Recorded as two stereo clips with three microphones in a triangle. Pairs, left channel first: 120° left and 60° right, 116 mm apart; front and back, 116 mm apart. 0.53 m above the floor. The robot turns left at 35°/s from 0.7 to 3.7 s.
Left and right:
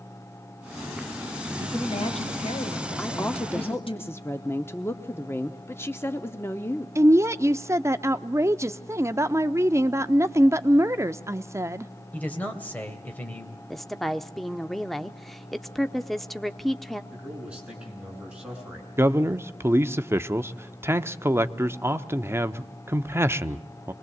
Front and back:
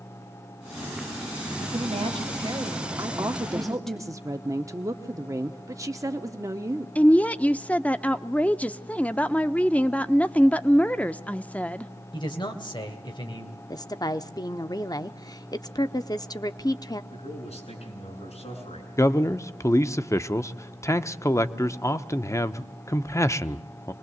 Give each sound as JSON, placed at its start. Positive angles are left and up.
{"t": 1.6, "sound": "a woman speaking", "azimuth_deg": 160, "distance_m": 3.5}
{"t": 3.0, "sound": "a woman speaking", "azimuth_deg": -170, "distance_m": 1.0}
{"t": 7.0, "sound": "a woman speaking", "azimuth_deg": -60, "distance_m": 0.6}
{"t": 12.1, "sound": "a man speaking", "azimuth_deg": 45, "distance_m": 2.5}
{"t": 13.7, "sound": "a woman speaking", "azimuth_deg": 30, "distance_m": 0.8}
{"t": 17.1, "sound": "a man speaking", "azimuth_deg": 20, "distance_m": 8.0}
{"t": 19.0, "sound": "a man speaking", "azimuth_deg": -25, "distance_m": 0.7}